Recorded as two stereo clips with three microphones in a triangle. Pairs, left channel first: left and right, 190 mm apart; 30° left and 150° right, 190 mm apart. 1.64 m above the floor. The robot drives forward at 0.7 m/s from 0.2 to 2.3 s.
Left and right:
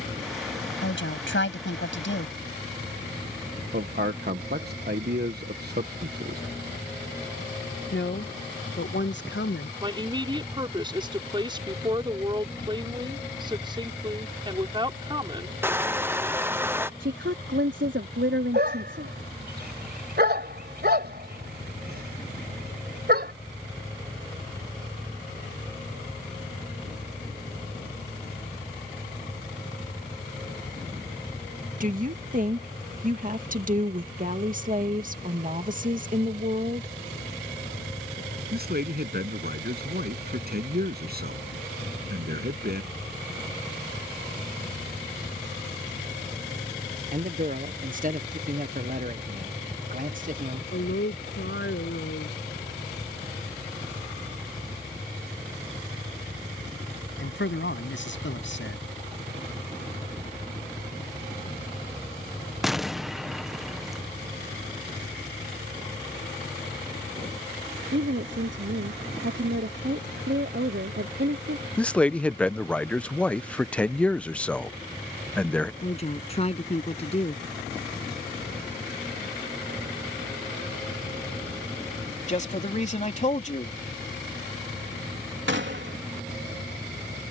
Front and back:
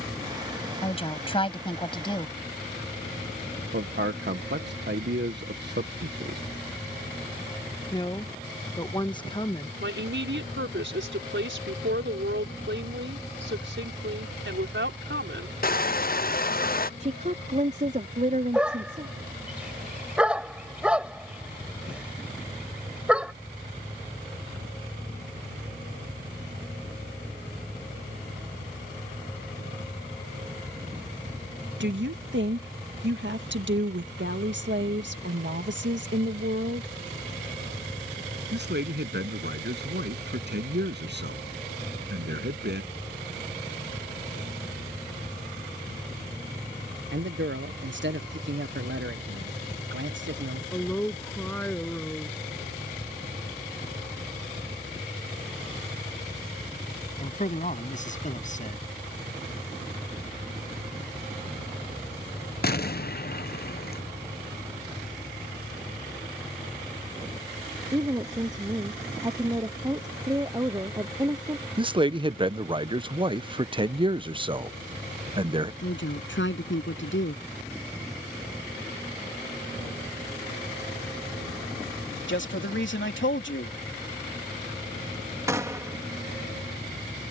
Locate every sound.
0.8 s a woman speaking: 90° left; by 2.3 s 95° left
3.7 s a man speaking: 125° right
7.9 s a woman speaking: 95° left
9.8 s a woman speaking: 155° right
15.6 s crushing: 15° right
17.0 s a woman speaking: 100° right
18.5 s a dog barking: 65° right
31.8 s a woman speaking: 135° right
38.5 s a man speaking: 125° right
47.1 s a man speaking: 135° right
50.7 s a woman speaking: 110° left
57.2 s a man speaking: 80° left
62.6 s an explosion: straight ahead
67.9 s a woman speaking: 80° right
71.8 s a man speaking: 170° left
75.8 s a woman speaking: 35° left
82.3 s a man speaking: 40° left
85.5 s a gunshot: 75° right